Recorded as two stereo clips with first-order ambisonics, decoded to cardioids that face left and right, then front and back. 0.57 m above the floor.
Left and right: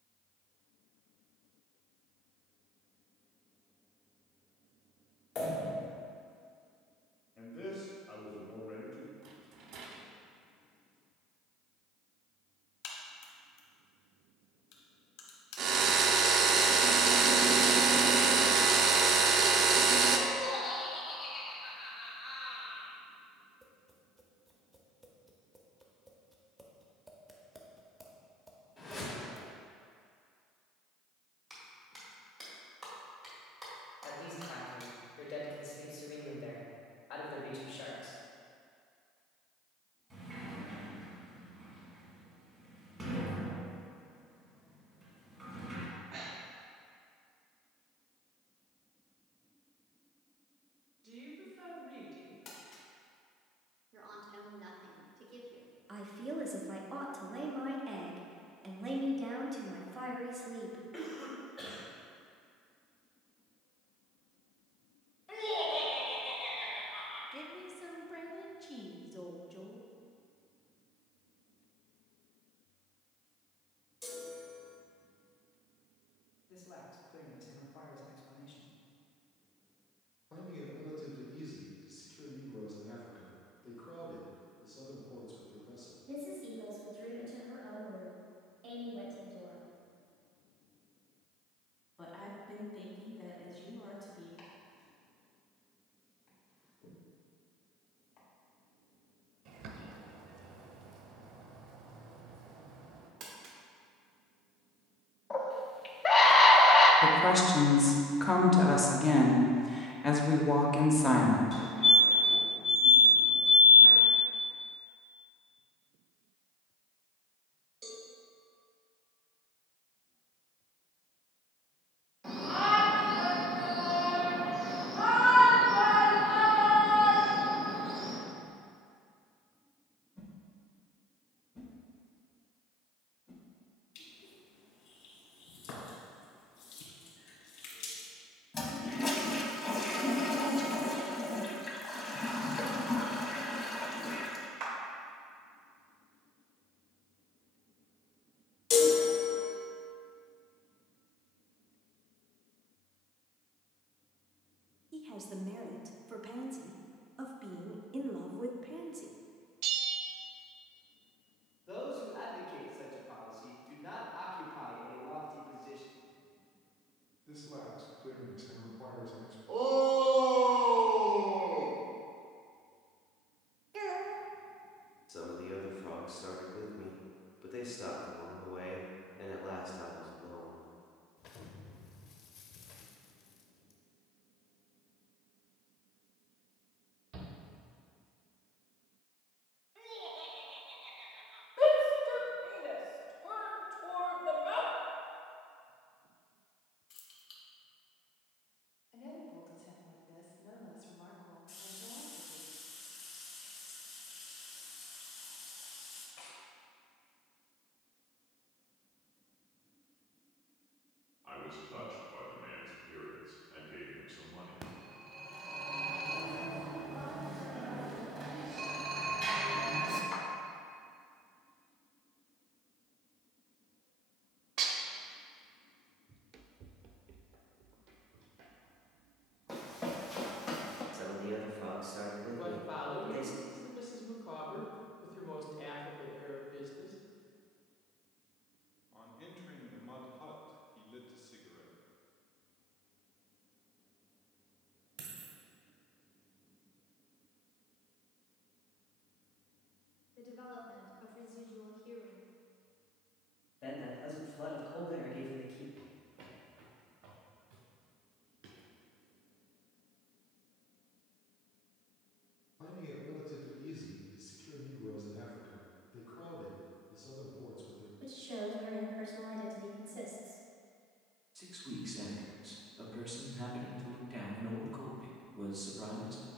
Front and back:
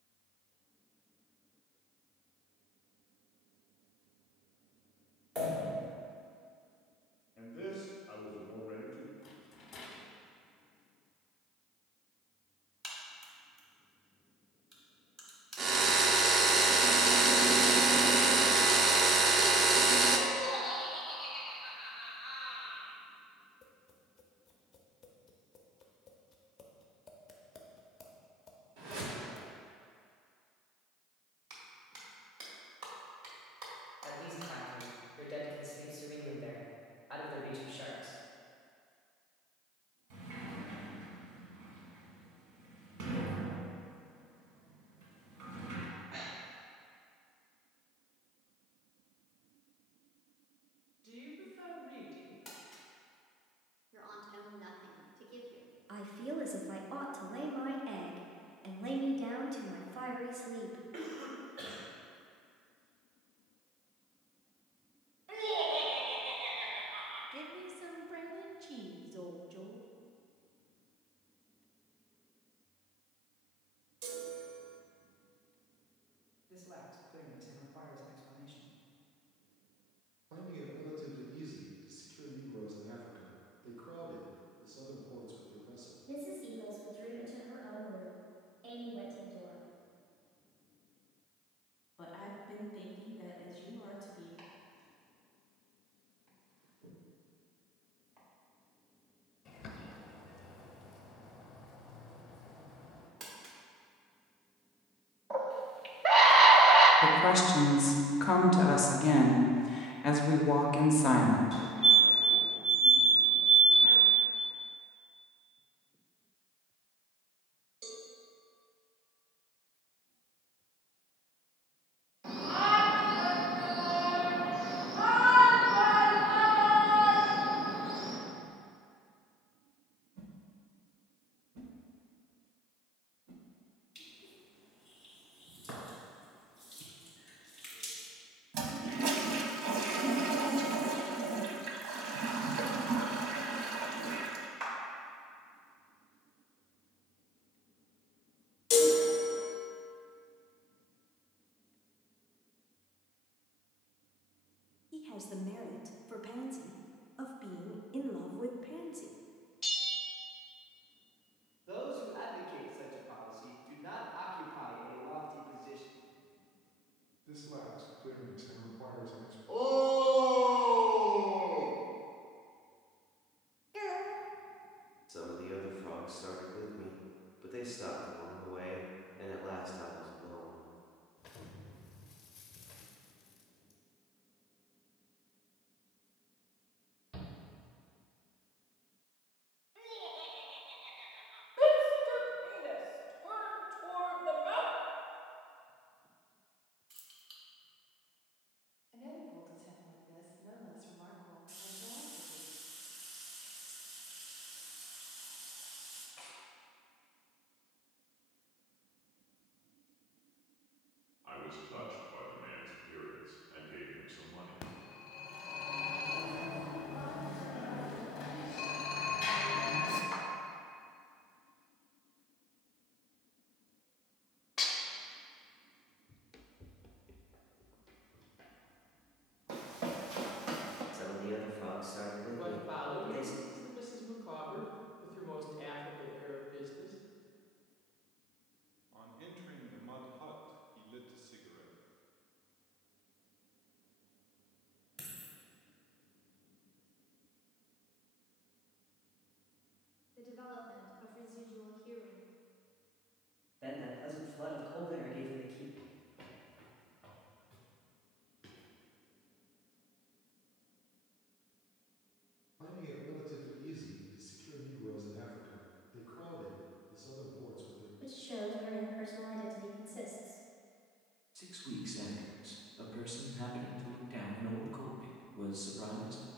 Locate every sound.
5.3 s a pop: 115° left, 1.5 m
7.4 s a man speaking: 50° left, 1.0 m
9.2 s a rattle: 55° right, 0.8 m
12.8 s a crack: 105° left, 1.2 m
15.6 s a drill: 125° right, 0.5 m
20.3 s laughter: 60° left, 1.3 m
23.6 s tapping: 10° right, 0.6 m
28.8 s a whoosh: 165° left, 1.8 m
31.5 s a clap: 170° right, 1.8 m
34.0 s a man speaking: 100° left, 2 m
40.1 s a sliding door: 165° right, 1.5 m
46.0 s breathing: 130° right, 0.8 m
51.0 s a woman speaking: 155° right, 1.7 m
52.5 s crumpling: 85° left, 1.3 m
53.9 s a woman speaking: 140° right, 1.2 m
55.9 s a woman speaking: 155° right, 0.8 m
60.9 s a cough: straight behind, 2 m
65.3 s laughter: 160° left, 2.0 m
67.3 s a woman speaking: 170° left, 0.7 m
74.0 s a chime: 175° left, 0.6 m
76.5 s a man speaking: 115° left, 1.4 m
80.3 s a man speaking: 165° left, 1.4 m
86.1 s a woman speaking: 135° right, 2 m
92.0 s a woman speaking: 20° left, 1.1 m
94.4 s chopping: 120° left, 1.7 m
99.5 s a bird: 55° right, 0.7 m
103.2 s crumpling: 120° right, 1.1 m
105.3 s a scream: 135° left, 0.7 m
107.0 s a woman speaking: 20° left, 0.6 m
111.5 s a fire alarm: 65° left, 1.7 m
117.8 s a cowbell: 155° right, 1.5 m
122.2 s a shout: 165° right, 1.9 m
128.4 s a whoosh: 165° left, 1.2 m
133.9 s crushing: 100° left, 1.8 m
138.5 s a toilet flushing: 160° left, 0.7 m
144.6 s a clap: 120° right, 1.3 m
148.7 s a chime: 45° left, 0.6 m
154.9 s a woman speaking: 105° right, 0.7 m
159.6 s a bell: 85° right, 0.7 m
161.7 s a man speaking: 160° left, 1.8 m
167.3 s a man speaking: 165° right, 1.4 m
169.5 s a shout: 115° right, 1.9 m
173.7 s a child speaking: 105° right, 0.7 m
175.1 s a man speaking: 85° left, 1.0 m
181.2 s an explosion: 50° left, 0.6 m
187.1 s a shout: 120° right, 1.4 m
189.8 s laughter: 145° right, 1.0 m
191.6 s a shout: 115° left, 1.0 m
196.9 s keys jangling: 130° left, 0.9 m
198.9 s a woman speaking: 95° left, 2 m
201.5 s a running tap: 130° left, 1.6 m
206.2 s tearing paper: 75° left, 1.3 m
211.2 s a man speaking: 155° right, 1.5 m
214.6 s a phone ringing: 25° right, 0.6 m
220.1 s a clap: 40° left, 1.0 m
224.6 s dishes clattering: 65° right, 0.7 m
226.1 s running footsteps: 40° right, 0.5 m; by 230.3 s 110° right, 3 m
229.5 s running footsteps: 175° right, 1.4 m; by 230.8 s 150° left, 1.7 m
230.9 s a man speaking: 100° right, 1.4 m
232.3 s a woman speaking: 65° left, 0.9 m
238.9 s a man speaking: 165° left, 0.9 m
245.0 s a dropped coin: 95° right, 1.3 m
250.2 s a woman speaking: 85° left, 1.5 m
253.6 s a man speaking: 130° left, 2 m
255.8 s footsteps: 120° right, 2 m; by 258.7 s 90° right, 3 m
262.6 s a man speaking: 65° left, 1.5 m
268.0 s a woman speaking: 95° right, 2 m
271.4 s a man speaking: 155° right, 1.2 m